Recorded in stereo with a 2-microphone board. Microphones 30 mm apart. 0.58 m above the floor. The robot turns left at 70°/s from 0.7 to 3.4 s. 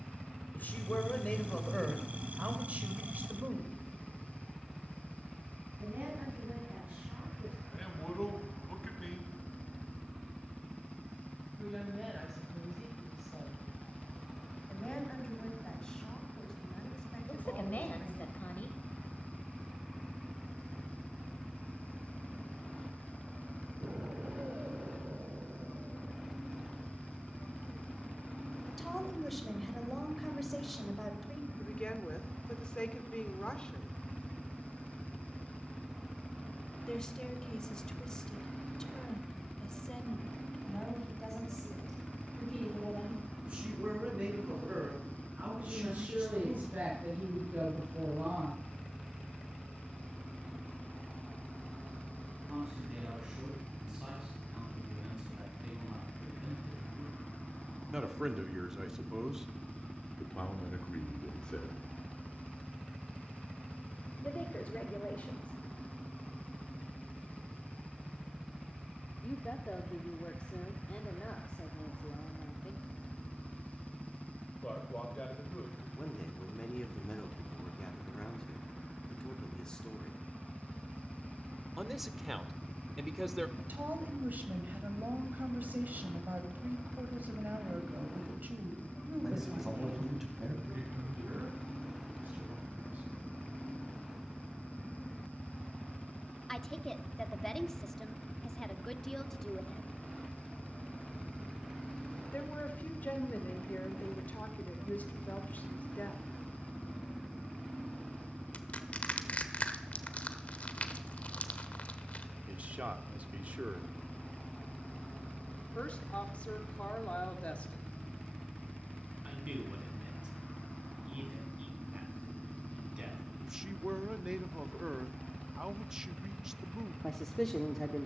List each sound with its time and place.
0.5 s a man speaking: 85° left, 3 m; by 3.8 s 105° right, 3 m
5.8 s a woman speaking: 70° right (ahead or behind), 6.5 m
7.7 s a man speaking: 5° left (ahead or behind), 3.5 m
11.6 s a woman speaking: centre (ahead or behind), 3 m
14.7 s a woman speaking: 25° left (ahead or behind), 3.5 m
17.2 s a woman speaking: 65° left (ahead or behind), 2.5 m
23.8 s an explosion: 60° right (ahead or behind), 1.3 m
28.7 s a woman speaking: centre (ahead or behind), 3 m
31.6 s a woman speaking: 30° left (ahead or behind), 1.6 m
36.9 s a woman speaking: 20° left (ahead or behind), 2.5 m
40.7 s a woman speaking: 10° left (ahead or behind), 3.5 m
43.4 s a man speaking: 45° right (ahead or behind), 7 m
45.6 s a woman speaking: 60° right (ahead or behind), 7.5 m
52.5 s a man speaking: 25° right (ahead or behind), 4.5 m
57.9 s a man speaking: 15° right (ahead or behind), 1.4 m
60.2 s a man speaking: 30° left (ahead or behind), 1.4 m
64.2 s a woman speaking: 50° left (ahead or behind), 1.6 m
69.2 s a woman speaking: 40° left (ahead or behind), 0.9 m
74.6 s a man speaking: 35° left (ahead or behind), 2.5 m
76.0 s a man speaking: 25° left (ahead or behind), 1.5 m
81.8 s a man speaking: 5° right (ahead or behind), 1.3 m
83.6 s a woman speaking: 75° right (ahead or behind), 2.5 m
89.2 s a man speaking: 10° right (ahead or behind), 4.5 m
90.7 s a man speaking: 75° right (ahead or behind), 7.5 m
96.5 s a woman speaking: 15° left (ahead or behind), 0.9 m
102.3 s a woman speaking: 65° left (ahead or behind), 1.8 m
108.5 s crushing: 50° left (ahead or behind), 1.1 m
112.5 s a man speaking: 50° right (ahead or behind), 1.2 m
115.8 s a woman speaking: 45° left (ahead or behind), 1.6 m
119.2 s a man speaking: 40° right (ahead or behind), 4.5 m
123.4 s a man speaking: 20° right (ahead or behind), 0.6 m
127.0 s a man speaking: 10° left (ahead or behind), 0.9 m